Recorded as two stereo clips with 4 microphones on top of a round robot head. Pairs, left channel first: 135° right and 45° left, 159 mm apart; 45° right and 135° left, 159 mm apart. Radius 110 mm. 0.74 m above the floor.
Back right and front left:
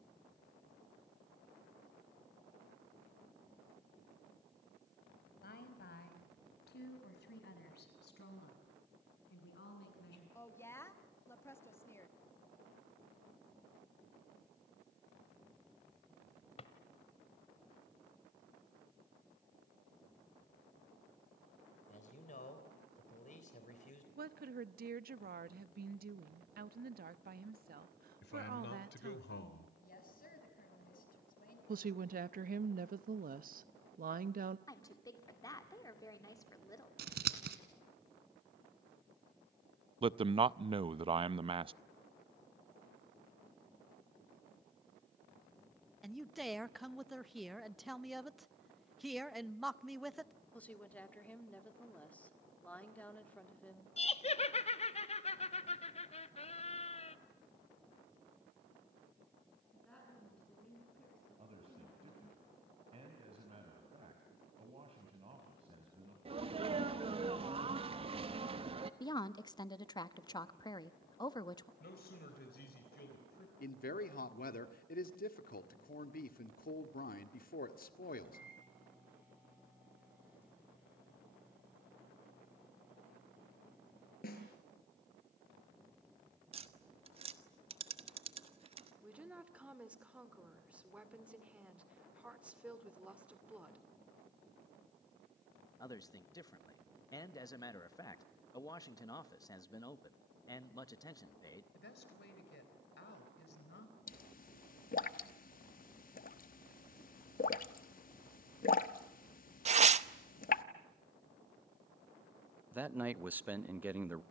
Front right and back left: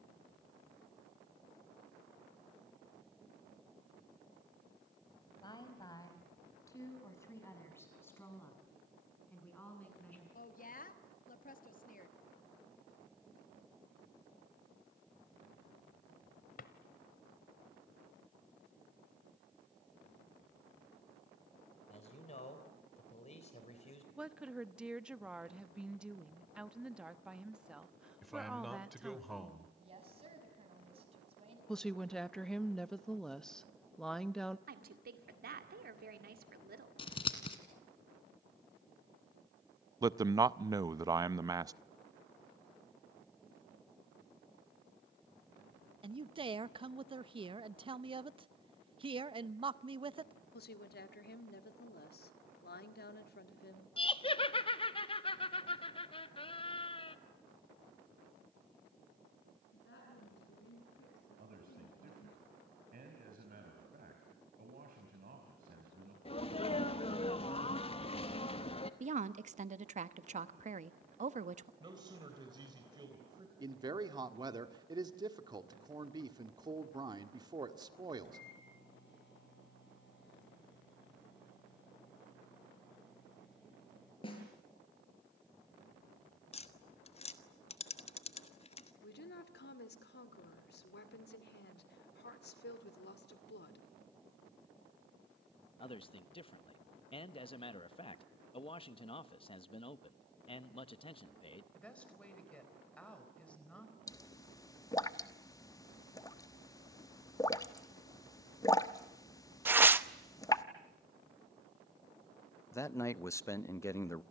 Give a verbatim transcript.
By and by, two or three others stroll up, and we all make measurements. Oh, yeah? Lepresto sneered. As you know, the police have refused... What could her dear Gerard have been doing out in the dark by himself if for I am all not that to time? Go home? Yes, sir, the colonel hastened to explain. Pussy went after him nevertheless, lying down... I'm too big for that. They are very nice for little. Let them not know that I am the master. And you dare come with her here and tell me of it? Here and mock me with it? Pussy went after him nevertheless, lying down in front of him. Others think differently, and as a matter of fact, a Washington office has been appointed. Beyond extended a tract of chalk prairie, over which... No sooner did Zizi feel the prick... In very hot weather, it is difficult to corn beef in cold brine before it spoils. We do not come as conquerors, weapons in hand, hearts filled with lust of blood. Others think differently, and as a matter of fact, a Washington office has been opened, and much attention paid. The best way to get out is not... That night was spent in getting the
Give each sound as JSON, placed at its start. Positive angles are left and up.
{"t": 5.4, "sound": "a woman speaking", "azimuth_deg": -110, "distance_m": 4.0}
{"t": 10.3, "sound": "a woman speaking", "azimuth_deg": -65, "distance_m": 2.0}
{"t": 16.6, "sound": "a drawer", "azimuth_deg": -80, "distance_m": 1.4}
{"t": 21.9, "sound": "a man speaking", "azimuth_deg": -95, "distance_m": 3.5}
{"t": 24.2, "sound": "a woman speaking", "azimuth_deg": 50, "distance_m": 0.9}
{"t": 28.2, "sound": "a man speaking", "azimuth_deg": -135, "distance_m": 2.5}
{"t": 29.8, "sound": "a woman speaking", "azimuth_deg": -170, "distance_m": 5.5}
{"t": 31.7, "sound": "a woman speaking", "azimuth_deg": 40, "distance_m": 0.7}
{"t": 34.7, "sound": "a woman speaking", "azimuth_deg": 155, "distance_m": 2.0}
{"t": 37.0, "sound": "scissors", "azimuth_deg": 15, "distance_m": 2.0}
{"t": 40.0, "sound": "a man speaking", "azimuth_deg": 80, "distance_m": 0.6}
{"t": 46.0, "sound": "a man speaking", "azimuth_deg": 135, "distance_m": 0.9}
{"t": 50.5, "sound": "a woman speaking", "azimuth_deg": -55, "distance_m": 1.7}
{"t": 54.0, "sound": "laughter", "azimuth_deg": -95, "distance_m": 1.8}
{"t": 59.7, "sound": "a woman speaking", "azimuth_deg": -50, "distance_m": 7.5}
{"t": 61.4, "sound": "a man speaking", "azimuth_deg": 100, "distance_m": 4.5}
{"t": 66.2, "sound": "a sneeze", "azimuth_deg": 0, "distance_m": 1.2}
{"t": 69.0, "sound": "a woman speaking", "azimuth_deg": 165, "distance_m": 1.2}
{"t": 71.8, "sound": "a man speaking", "azimuth_deg": -160, "distance_m": 4.0}
{"t": 73.6, "sound": "a man speaking", "azimuth_deg": -160, "distance_m": 1.8}
{"t": 78.2, "sound": "a microwave", "azimuth_deg": -35, "distance_m": 8.0}
{"t": 84.2, "sound": "a snare drum", "azimuth_deg": -105, "distance_m": 6.5}
{"t": 86.5, "sound": "tapping", "azimuth_deg": 0, "distance_m": 1.5}
{"t": 89.0, "sound": "a woman speaking", "azimuth_deg": -40, "distance_m": 2.0}
{"t": 95.8, "sound": "a man speaking", "azimuth_deg": -80, "distance_m": 1.2}
{"t": 101.7, "sound": "a woman speaking", "azimuth_deg": -125, "distance_m": 4.5}
{"t": 104.1, "sound": "a pop", "azimuth_deg": -110, "distance_m": 1.1}
{"t": 109.7, "sound": "tearing paper", "azimuth_deg": 65, "distance_m": 1.0}
{"t": 112.7, "sound": "a man speaking", "azimuth_deg": -15, "distance_m": 0.6}